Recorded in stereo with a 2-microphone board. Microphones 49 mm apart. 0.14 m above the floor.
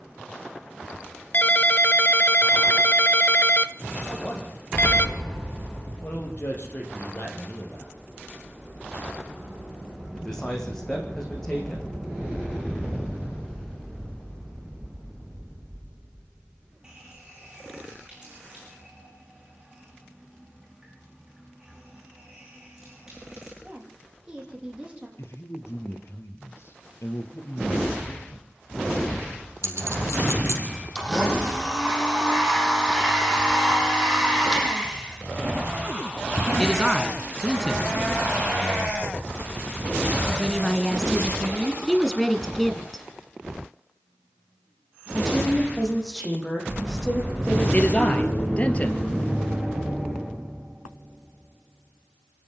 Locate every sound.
1.3 s a ringtone: 45° left (ahead or behind), 0.6 m
4.1 s a man speaking: 45° left (ahead or behind), 5.5 m
10.1 s a man speaking: 10° left (ahead or behind), 6.5 m
16.8 s a running tap: 15° right (ahead or behind), 6.5 m
23.6 s a woman speaking: 15° right (ahead or behind), 6 m
25.2 s a man speaking: 65° left (ahead or behind), 3.5 m
29.6 s a clink: 75° right (ahead or behind), 4 m
30.9 s a blender: 5° left (ahead or behind), 6.5 m
36.6 s a man speaking: 5° right (ahead or behind), 1.3 m
40.3 s a woman speaking: 5° left (ahead or behind), 1.7 m
45.1 s a woman speaking: 10° left (ahead or behind), 7.5 m
47.7 s a man speaking: 30° left (ahead or behind), 2.5 m